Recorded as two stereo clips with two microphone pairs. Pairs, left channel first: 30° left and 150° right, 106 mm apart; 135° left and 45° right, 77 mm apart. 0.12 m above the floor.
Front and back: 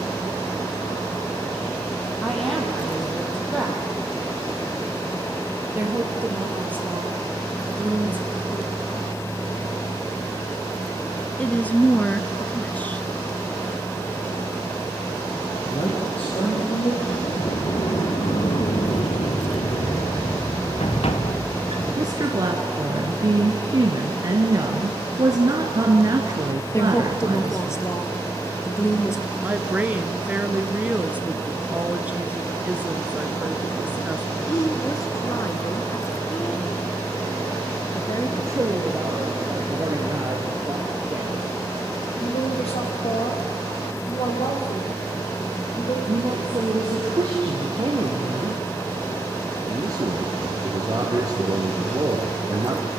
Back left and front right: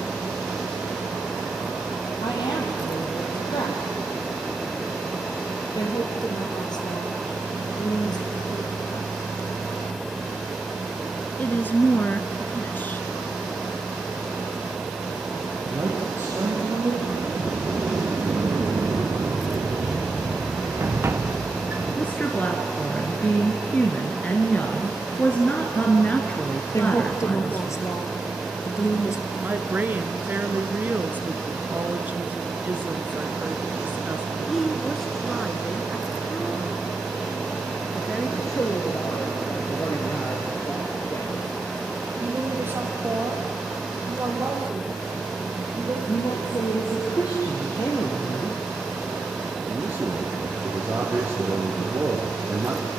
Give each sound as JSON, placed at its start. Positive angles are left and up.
{"t": 2.2, "sound": "a woman speaking", "azimuth_deg": 120, "distance_m": 5.0}
{"t": 5.8, "sound": "a woman speaking", "azimuth_deg": 140, "distance_m": 3.5}
{"t": 11.4, "sound": "a woman speaking", "azimuth_deg": 95, "distance_m": 1.2}
{"t": 15.6, "sound": "a man speaking", "azimuth_deg": 10, "distance_m": 5.0}
{"t": 17.0, "sound": "a sliding door", "azimuth_deg": 15, "distance_m": 1.9}
{"t": 22.0, "sound": "a woman speaking", "azimuth_deg": -170, "distance_m": 2.0}
{"t": 26.7, "sound": "a woman speaking", "azimuth_deg": 90, "distance_m": 2.0}
{"t": 29.4, "sound": "a woman speaking", "azimuth_deg": -90, "distance_m": 1.2}
{"t": 34.5, "sound": "a woman speaking", "azimuth_deg": 50, "distance_m": 1.3}
{"t": 38.4, "sound": "a man speaking", "azimuth_deg": 160, "distance_m": 2.5}
{"t": 42.2, "sound": "a woman speaking", "azimuth_deg": 15, "distance_m": 5.5}
{"t": 46.1, "sound": "a woman speaking", "azimuth_deg": 160, "distance_m": 4.0}
{"t": 49.7, "sound": "a man speaking", "azimuth_deg": -105, "distance_m": 2.0}